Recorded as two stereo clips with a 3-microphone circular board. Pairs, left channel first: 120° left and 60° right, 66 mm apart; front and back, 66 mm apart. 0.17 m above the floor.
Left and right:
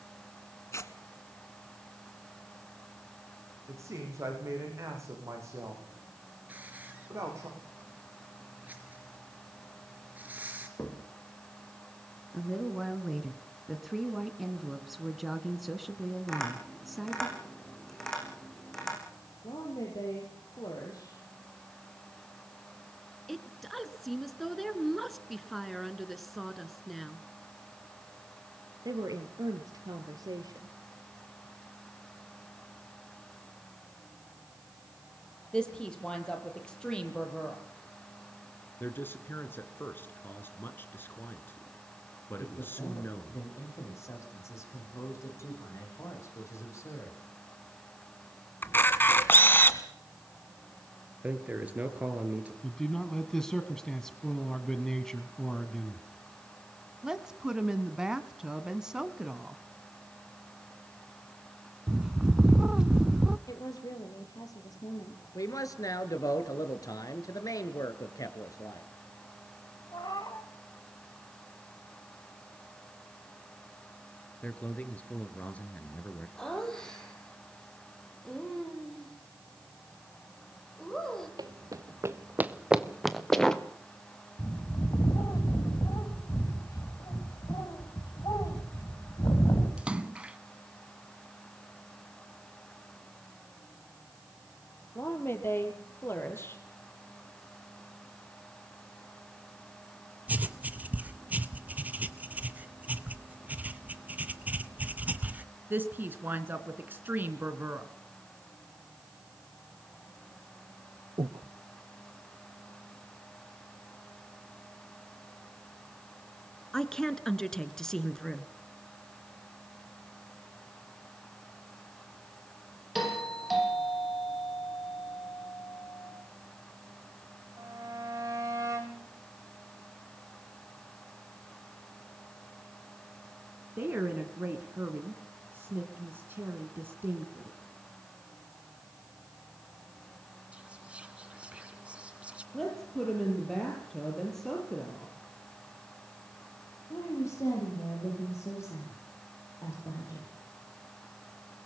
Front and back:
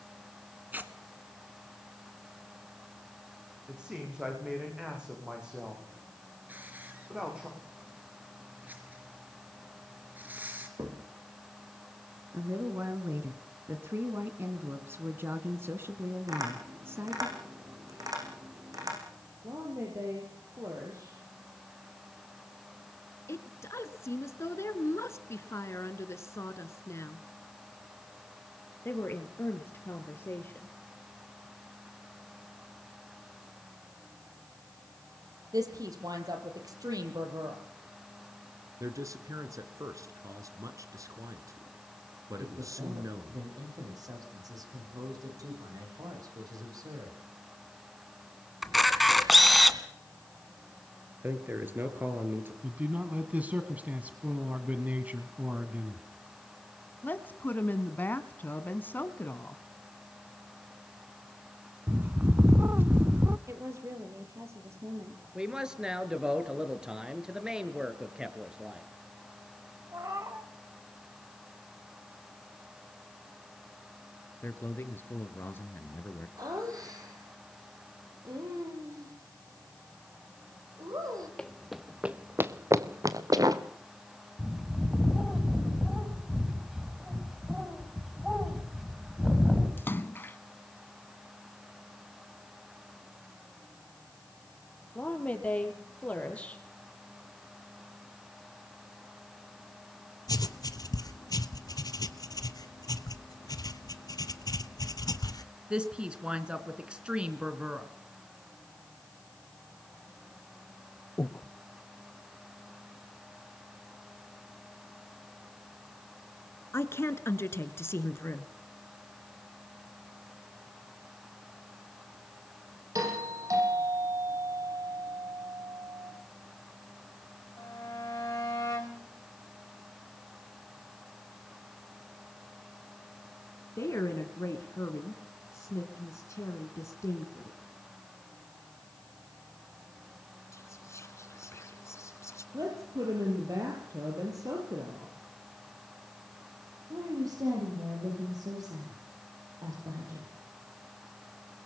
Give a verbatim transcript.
It seems I've made an ass of myself. But I'll try. A little while later, the three white envelopes were jogging sociably along, side by side. Long may they flourish. It does seem as though there must be fire under this sawdust now. They were in earnest conversation. This piece winds up with extreme bravura. Their disappearance at first caused much disquietude, but it was soon known. An infinite substance is composed of two finite parts, which is absurd. I think there is no call on me to... But do not let this circumstance spoil our good nature or our dinner. Let's put him in the bathtub and soak it off. It was really a hazardous moment. We must now devote a little time to the main work of Kepler's life. Their clothing is full of rosin and never wear. Oh. Mm. Long may they flourish. This piece winds up with extreme bravura. I can't undertake to see him through. They are in a great hurry. Sniffed Miss Cherry disdainfully. Let's put him in the bathtub and soak it off. Why are you standing there looking so sad? Asked the hunter.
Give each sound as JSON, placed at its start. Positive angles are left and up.
{"t": 0.7, "sound": "tearing paper", "azimuth_deg": 130, "distance_m": 1.5}
{"t": 3.7, "sound": "a man speaking", "azimuth_deg": -105, "distance_m": 9.0}
{"t": 6.5, "sound": "a hiss", "azimuth_deg": -120, "distance_m": 3.5}
{"t": 10.8, "sound": "a crack", "azimuth_deg": 175, "distance_m": 7.0}
{"t": 12.3, "sound": "a woman speaking", "azimuth_deg": -150, "distance_m": 2.0}
{"t": 16.3, "sound": "tapping", "azimuth_deg": -155, "distance_m": 8.0}
{"t": 19.4, "sound": "a woman speaking", "azimuth_deg": 140, "distance_m": 5.0}
{"t": 23.3, "sound": "a woman speaking", "azimuth_deg": 30, "distance_m": 1.9}
{"t": 28.9, "sound": "a woman speaking", "azimuth_deg": -55, "distance_m": 3.0}
{"t": 35.5, "sound": "a woman speaking", "azimuth_deg": -165, "distance_m": 5.0}
{"t": 38.8, "sound": "a man speaking", "azimuth_deg": 170, "distance_m": 2.5}
{"t": 42.4, "sound": "a man speaking", "azimuth_deg": 165, "distance_m": 9.5}
{"t": 48.6, "sound": "a camera shutter", "azimuth_deg": 90, "distance_m": 2.0}
{"t": 51.2, "sound": "a man speaking", "azimuth_deg": -125, "distance_m": 3.5}
{"t": 52.6, "sound": "a man speaking", "azimuth_deg": -170, "distance_m": 1.6}
{"t": 57.0, "sound": "a woman speaking", "azimuth_deg": 5, "distance_m": 1.4}
{"t": 61.9, "sound": "a bird", "azimuth_deg": -135, "distance_m": 0.5}
{"t": 63.5, "sound": "a woman speaking", "azimuth_deg": 135, "distance_m": 4.5}
{"t": 65.3, "sound": "a man speaking", "azimuth_deg": 100, "distance_m": 2.5}
{"t": 69.9, "sound": "a cat meowing", "azimuth_deg": 140, "distance_m": 4.5}
{"t": 74.4, "sound": "a man speaking", "azimuth_deg": 50, "distance_m": 2.5}
{"t": 76.4, "sound": "laughter", "azimuth_deg": -160, "distance_m": 7.0}
{"t": 81.4, "sound": "running footsteps", "azimuth_deg": -80, "distance_m": 1.5}
{"t": 84.4, "sound": "a bird", "azimuth_deg": 95, "distance_m": 6.5}
{"t": 89.8, "sound": "a splash", "azimuth_deg": -5, "distance_m": 1.0}
{"t": 95.0, "sound": "a woman speaking", "azimuth_deg": 70, "distance_m": 4.5}
{"t": 100.3, "sound": "writing", "azimuth_deg": 5, "distance_m": 1.0}
{"t": 105.7, "sound": "a woman speaking", "azimuth_deg": -110, "distance_m": 2.5}
{"t": 111.2, "sound": "breathing", "azimuth_deg": -65, "distance_m": 0.9}
{"t": 116.7, "sound": "a woman speaking", "azimuth_deg": 40, "distance_m": 1.9}
{"t": 123.0, "sound": "a doorbell", "azimuth_deg": -150, "distance_m": 8.5}
{"t": 127.6, "sound": "a violin", "azimuth_deg": -30, "distance_m": 5.0}
{"t": 133.8, "sound": "a woman speaking", "azimuth_deg": -15, "distance_m": 2.5}
{"t": 140.5, "sound": "whispering", "azimuth_deg": 5, "distance_m": 1.7}
{"t": 142.5, "sound": "a woman speaking", "azimuth_deg": -155, "distance_m": 5.5}
{"t": 146.9, "sound": "a woman speaking", "azimuth_deg": 165, "distance_m": 7.0}